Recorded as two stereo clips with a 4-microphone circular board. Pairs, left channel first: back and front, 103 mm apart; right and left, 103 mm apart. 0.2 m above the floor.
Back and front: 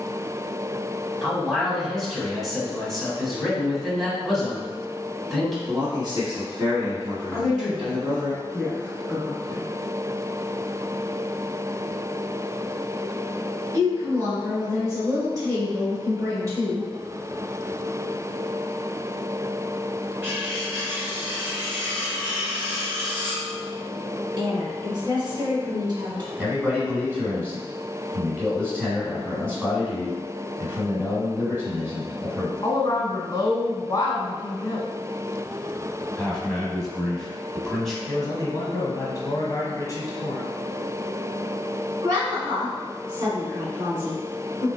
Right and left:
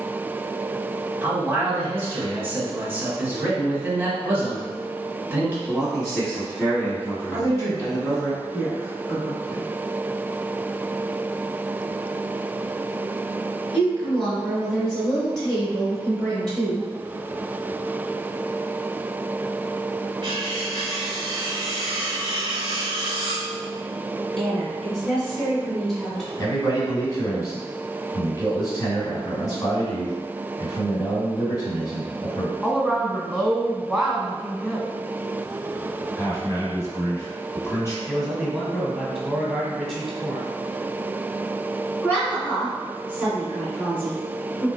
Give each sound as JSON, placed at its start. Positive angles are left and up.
{"t": 1.2, "sound": "a man speaking", "azimuth_deg": 95, "distance_m": 1.0}
{"t": 5.7, "sound": "a man speaking", "azimuth_deg": -5, "distance_m": 1.1}
{"t": 7.3, "sound": "a woman speaking", "azimuth_deg": -75, "distance_m": 1.6}
{"t": 13.7, "sound": "a woman speaking", "azimuth_deg": -10, "distance_m": 1.8}
{"t": 20.2, "sound": "cutlery clinking", "azimuth_deg": 65, "distance_m": 1.2}
{"t": 24.4, "sound": "a woman speaking", "azimuth_deg": -5, "distance_m": 1.4}
{"t": 26.4, "sound": "a man speaking", "azimuth_deg": -60, "distance_m": 1.5}
{"t": 32.6, "sound": "a woman speaking", "azimuth_deg": -170, "distance_m": 1.2}
{"t": 36.2, "sound": "a man speaking", "azimuth_deg": -95, "distance_m": 1.1}
{"t": 38.1, "sound": "a man speaking", "azimuth_deg": -175, "distance_m": 1.3}
{"t": 42.0, "sound": "a woman speaking", "azimuth_deg": 25, "distance_m": 1.7}